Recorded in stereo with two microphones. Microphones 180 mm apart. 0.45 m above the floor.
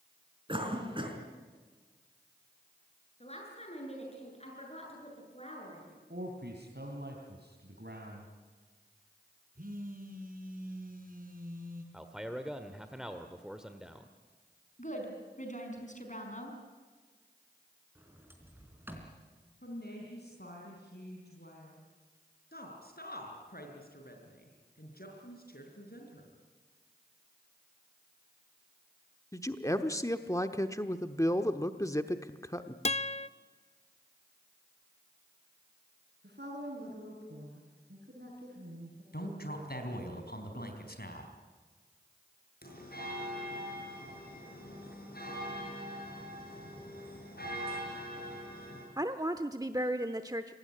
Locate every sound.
0.5 s a cough: 30° right (ahead or behind), 4.5 m
3.2 s a woman speaking: 35° left (ahead or behind), 8 m
6.1 s a man speaking: 75° right (ahead or behind), 3.5 m
9.6 s a phone buzzing: 55° right (ahead or behind), 4.5 m
11.9 s a man speaking: 5° right (ahead or behind), 1.4 m
14.8 s a woman speaking: 45° left (ahead or behind), 5.5 m
17.9 s a sliding door: 10° right (ahead or behind), 4 m
19.6 s a woman speaking: 70° left (ahead or behind), 4 m
22.5 s a woman speaking: 60° left (ahead or behind), 6 m
29.3 s a man speaking: 20° left (ahead or behind), 0.9 m
32.9 s a guitar: 40° left (ahead or behind), 0.6 m
36.2 s a woman speaking: 80° right, 6.5 m
39.1 s a man speaking: 65° left (ahead or behind), 4.5 m
42.6 s a bell: 60° left (ahead or behind), 7 m
49.0 s a woman speaking: 20° right (ahead or behind), 0.8 m